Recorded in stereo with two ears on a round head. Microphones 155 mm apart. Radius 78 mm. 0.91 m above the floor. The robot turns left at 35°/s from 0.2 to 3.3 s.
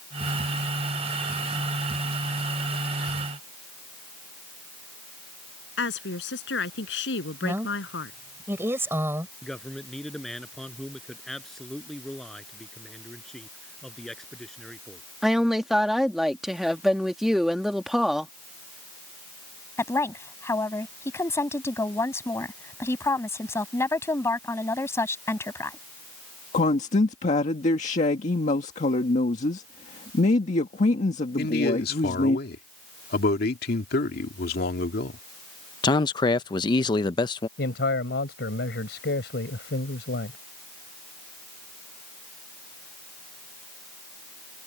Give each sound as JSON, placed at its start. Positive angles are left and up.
{"t": 5.8, "sound": "a woman speaking", "side_deg": 75}
{"t": 7.4, "sound": "a woman speaking", "side_deg": -15}
{"t": 9.4, "sound": "a man speaking", "side_deg": 0}
{"t": 15.2, "sound": "a woman speaking", "side_deg": -5}
{"t": 19.8, "sound": "a woman speaking", "side_deg": 15}
{"t": 26.5, "sound": "a woman speaking", "side_deg": 45}
{"t": 31.4, "sound": "a man speaking", "side_deg": 60}
{"t": 35.8, "sound": "a man speaking", "side_deg": 25}
{"t": 37.6, "sound": "a man speaking", "side_deg": 65}